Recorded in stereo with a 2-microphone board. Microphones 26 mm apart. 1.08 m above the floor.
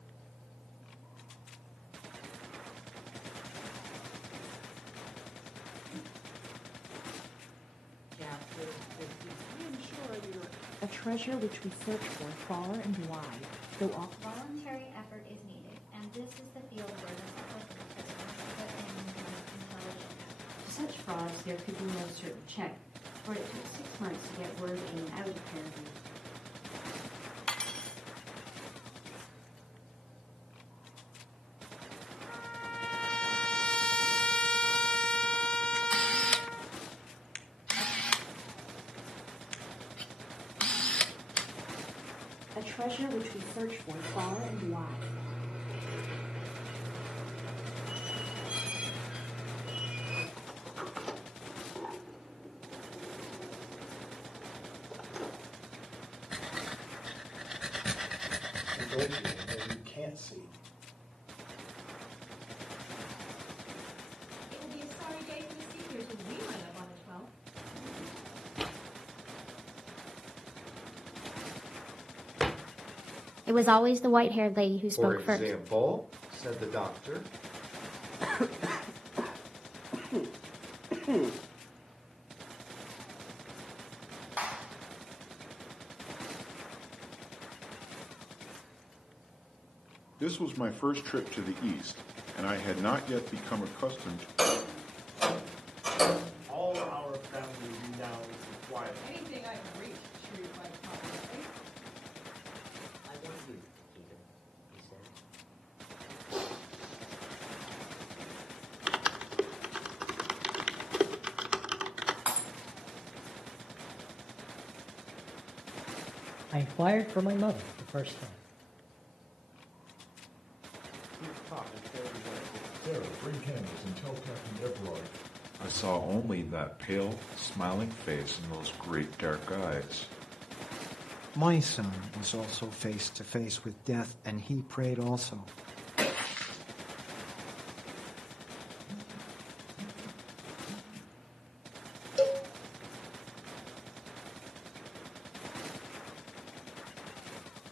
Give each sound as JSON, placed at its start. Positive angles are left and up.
{"t": 5.9, "sound": "a whoosh", "side_deg": 10, "distance_m": 3.5}
{"t": 8.1, "sound": "a woman speaking", "side_deg": 80, "distance_m": 4.0}
{"t": 9.5, "sound": "a woman speaking", "side_deg": -35, "distance_m": 3.0}
{"t": 10.8, "sound": "a woman speaking", "side_deg": 60, "distance_m": 1.2}
{"t": 14.2, "sound": "a woman speaking", "side_deg": 70, "distance_m": 5.5}
{"t": 20.6, "sound": "a woman speaking", "side_deg": -55, "distance_m": 9.0}
{"t": 27.5, "sound": "cutlery clinking", "side_deg": 40, "distance_m": 0.8}
{"t": 32.3, "sound": "a trumpet", "side_deg": 35, "distance_m": 1.1}
{"t": 35.8, "sound": "a camera shutter", "side_deg": 45, "distance_m": 1.4}
{"t": 42.5, "sound": "a woman speaking", "side_deg": -80, "distance_m": 2.5}
{"t": 44.0, "sound": "a squeak", "side_deg": -45, "distance_m": 3.5}
{"t": 50.4, "sound": "a sliding door", "side_deg": -15, "distance_m": 1.6}
{"t": 56.3, "sound": "breathing", "side_deg": -30, "distance_m": 1.0}
{"t": 58.8, "sound": "a man speaking", "side_deg": 50, "distance_m": 6.0}
{"t": 64.5, "sound": "a woman speaking", "side_deg": -45, "distance_m": 9.0}
{"t": 67.6, "sound": "a drawer", "side_deg": 10, "distance_m": 0.9}
{"t": 73.5, "sound": "a woman speaking", "side_deg": -60, "distance_m": 0.8}
{"t": 75.0, "sound": "a man speaking", "side_deg": -40, "distance_m": 3.0}
{"t": 78.2, "sound": "a cough", "side_deg": -25, "distance_m": 1.2}
{"t": 84.4, "sound": "a clap", "side_deg": -70, "distance_m": 5.0}
{"t": 90.2, "sound": "a man speaking", "side_deg": 55, "distance_m": 1.4}
{"t": 94.4, "sound": "a rattle", "side_deg": 0, "distance_m": 3.0}
{"t": 96.5, "sound": "a man speaking", "side_deg": -80, "distance_m": 8.5}
{"t": 99.0, "sound": "a woman speaking", "side_deg": -90, "distance_m": 8.0}
{"t": 103.1, "sound": "a man speaking", "side_deg": 65, "distance_m": 4.5}
{"t": 106.3, "sound": "typing on a keyboard", "side_deg": -40, "distance_m": 1.0}
{"t": 112.3, "sound": "breaking glass", "side_deg": -55, "distance_m": 6.5}
{"t": 116.5, "sound": "a man speaking", "side_deg": -45, "distance_m": 0.9}
{"t": 121.2, "sound": "a man speaking", "side_deg": -65, "distance_m": 1.7}
{"t": 122.8, "sound": "a man speaking", "side_deg": 70, "distance_m": 5.0}
{"t": 125.6, "sound": "a man speaking", "side_deg": 75, "distance_m": 1.6}
{"t": 131.3, "sound": "a man speaking", "side_deg": 45, "distance_m": 0.8}
{"t": 136.0, "sound": "a splash", "side_deg": 85, "distance_m": 5.0}
{"t": 138.9, "sound": "a phone buzzing", "side_deg": -10, "distance_m": 4.0}
{"t": 142.2, "sound": "a cowbell", "side_deg": -15, "distance_m": 3.0}